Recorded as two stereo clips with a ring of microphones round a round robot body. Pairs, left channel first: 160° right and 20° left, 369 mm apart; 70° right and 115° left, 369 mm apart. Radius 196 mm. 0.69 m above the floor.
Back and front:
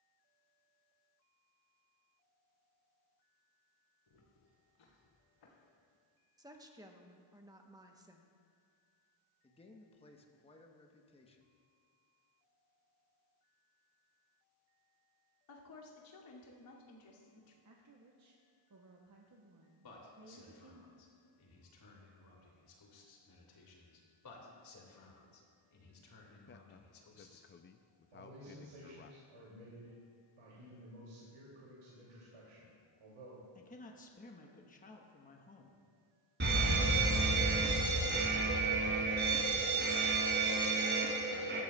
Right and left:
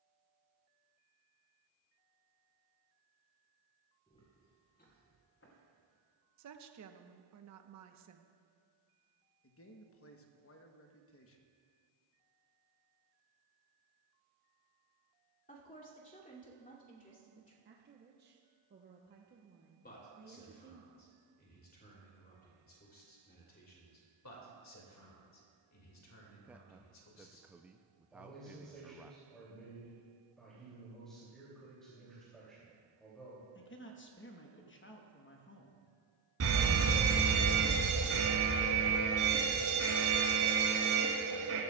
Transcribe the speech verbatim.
Such gentlemen were not Mycen. It gained the place quite a reputation. Of course, the children took much interest in the trip. After which, over a pint of wine, "But," they said entertained Franz, in his turn interrupting his host's meditations "But," said Franz, in his turn interrupting his said host's Cody, without All these seeming to sensations rise. are debated by even the most severe critics of introspection, although I cannot spare my good child from my home.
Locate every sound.
4.1 s footsteps: 145° right, 3 m; by 6.0 s 120° right, 3 m
6.4 s a woman speaking: 100° left, 1.0 m
9.4 s a man speaking: 90° right, 1.1 m
15.5 s a woman speaking: 135° right, 2.5 m
17.6 s a woman speaking: 55° left, 1.0 m
19.8 s a man speaking: 130° right, 3 m
24.2 s a man speaking: 115° right, 2.5 m
26.5 s a man speaking: 165° right, 0.5 m
28.1 s a man speaking: 20° left, 3 m
33.5 s a man speaking: 105° right, 1.1 m
36.4 s a fire alarm: 75° left, 2.5 m